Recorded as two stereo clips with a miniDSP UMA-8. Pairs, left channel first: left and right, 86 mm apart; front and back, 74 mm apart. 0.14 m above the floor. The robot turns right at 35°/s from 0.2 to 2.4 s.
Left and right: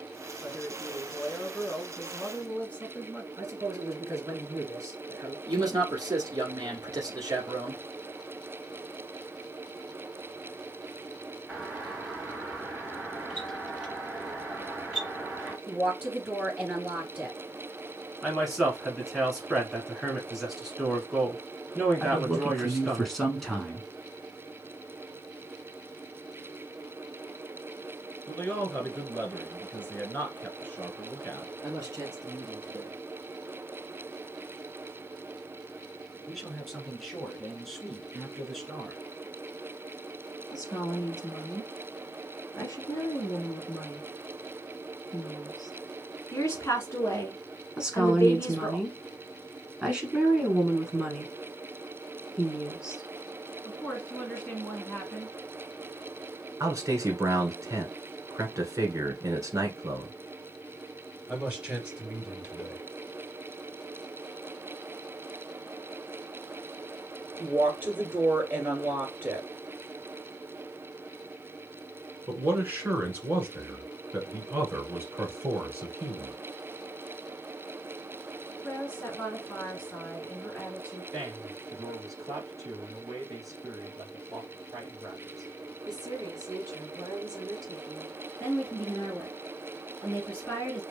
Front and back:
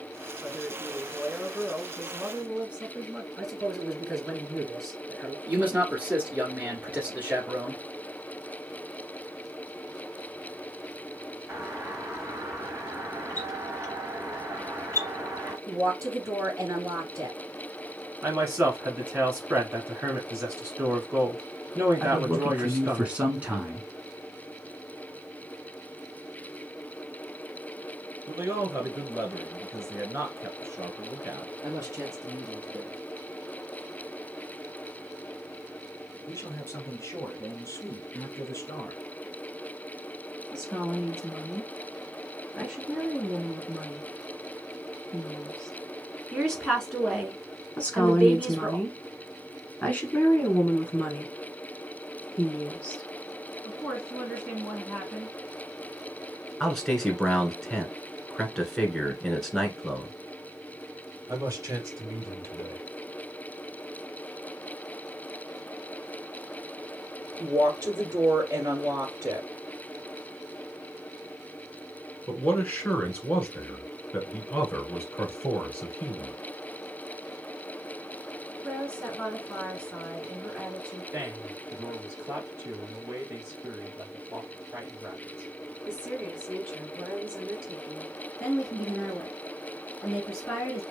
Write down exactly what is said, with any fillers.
Whether it be a boy or a girl, his mother will have suffered much. I suppose it was because when he knew this... You must not persist, young man, protested the chaperone. He walked to the door and unlocked it. I myself had the tale spread that the hermit possessed a store of gold, knowing that would draw your stomach. For some time. But they all had a good leverage because they had not kept a sharper lookout. I must chance the needle here. We shall have something short and sweet after the star. It's falling into money. I should marry a woman with money. Who knows? Years passed away. A scholar needs money. I should marry a woman with money. He mused. Of course, you understand what happened. Out of Stacy Brown's tent crept a figure in its nightclothes. I must chance to meet him today. He walked to the door and unlocked it. But what assurance was there that the other was Carthoris of Hela? Clara sat by the fireside in her attitude. Then the door was clapped to, and away they scurried like a flock of frightened rabbits. The serious nature of Clara's undertaking. Then we can begin our work. When they perspired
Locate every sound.
0.4 s a man speaking: 65° left, 1.1 m; by 3.3 s 135° left, 1.1 m
3.4 s a man speaking: 85° right, 1.9 m
5.5 s a man speaking: 120° right, 1.7 m
11.5 s a doorbell: 160° right, 2.5 m
15.7 s a woman speaking: 155° right, 2.5 m
18.2 s a man speaking: 175° right, 1.2 m
22.0 s a man speaking: 175° left, 1.2 m
28.3 s a man speaking: 150° left, 1.4 m
31.6 s a man speaking: 145° right, 1.5 m
36.3 s a man speaking: 5° left, 1.4 m
40.5 s a woman speaking: 90° left, 1.2 m
46.3 s a woman speaking: 80° left, 1.5 m
47.8 s a woman speaking: 25° right, 1.2 m
53.6 s a woman speaking: 40° left, 1.4 m
56.6 s a man speaking: 85° right, 1.3 m
61.3 s a man speaking: 155° right, 2 m
67.4 s a woman speaking: 145° right, 1.9 m
72.3 s a man speaking: 45° right, 1.3 m
78.6 s a woman speaking: 50° left, 1.8 m
81.1 s a man speaking: 135° right, 1.8 m
85.9 s a woman speaking: 105° right, 1.9 m
88.4 s a woman speaking: 45° left, 1.4 m